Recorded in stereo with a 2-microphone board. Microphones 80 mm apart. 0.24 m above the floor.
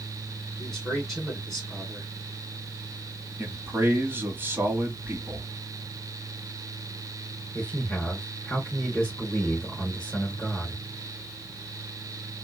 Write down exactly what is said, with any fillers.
He was very timid, his father. In praise of solid people. If ye have, how can ye disbelieve on the Son of God?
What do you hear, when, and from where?
0.6 s a man speaking: centre (ahead or behind), 2 m
3.4 s a man speaking: 30° right (ahead or behind), 1.2 m
7.5 s a man speaking: 10° left (ahead or behind), 3 m